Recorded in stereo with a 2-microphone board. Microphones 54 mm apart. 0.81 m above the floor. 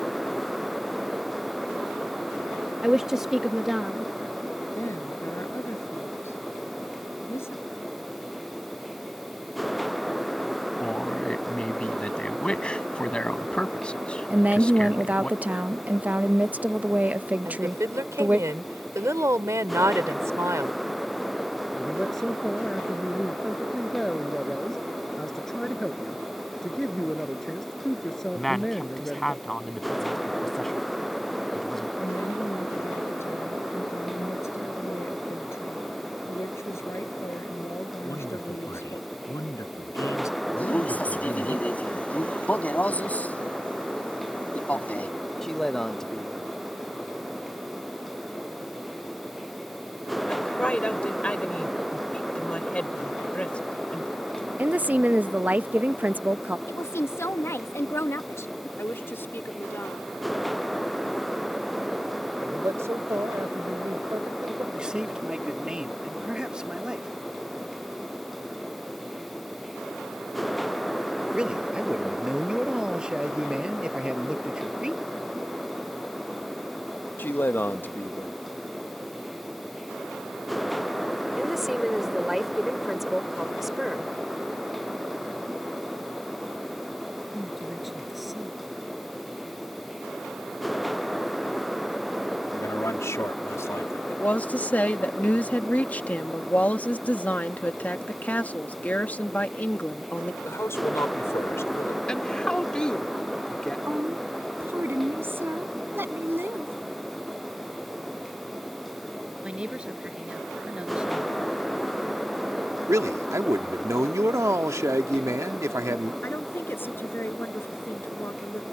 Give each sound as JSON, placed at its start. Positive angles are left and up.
{"t": 2.8, "sound": "a woman speaking", "side_deg": -10}
{"t": 4.8, "sound": "a woman speaking", "side_deg": 50}
{"t": 10.8, "sound": "a man speaking", "side_deg": 20}
{"t": 14.3, "sound": "a woman speaking", "side_deg": -30}
{"t": 17.4, "sound": "a woman speaking", "side_deg": -70}
{"t": 21.8, "sound": "a man speaking", "side_deg": 10}
{"t": 28.4, "sound": "a woman speaking", "side_deg": 5}
{"t": 32.0, "sound": "a woman speaking", "side_deg": 55}
{"t": 38.0, "sound": "a man speaking", "side_deg": 75}
{"t": 40.6, "sound": "a man speaking", "side_deg": 30}
{"t": 45.4, "sound": "a man speaking", "side_deg": 10}
{"t": 50.3, "sound": "a woman speaking", "side_deg": 20}
{"t": 54.6, "sound": "a woman speaking", "side_deg": -30}
{"t": 56.7, "sound": "a woman speaking", "side_deg": 55}
{"t": 58.8, "sound": "a woman speaking", "side_deg": 45}
{"t": 62.4, "sound": "a man speaking", "side_deg": -65}
{"t": 64.7, "sound": "a man speaking", "side_deg": -15}
{"t": 71.3, "sound": "a man speaking", "side_deg": -15}
{"t": 77.2, "sound": "a man speaking", "side_deg": 40}
{"t": 81.4, "sound": "a woman speaking", "side_deg": -5}
{"t": 87.3, "sound": "a man speaking", "side_deg": 0}
{"t": 92.5, "sound": "a man speaking", "side_deg": 65}
{"t": 94.1, "sound": "a woman speaking", "side_deg": 30}
{"t": 100.4, "sound": "a man speaking", "side_deg": 55}
{"t": 102.1, "sound": "a woman speaking", "side_deg": 15}
{"t": 103.9, "sound": "a woman speaking", "side_deg": -45}
{"t": 109.4, "sound": "a woman speaking", "side_deg": -20}
{"t": 112.9, "sound": "a man speaking", "side_deg": -70}
{"t": 116.2, "sound": "a woman speaking", "side_deg": 45}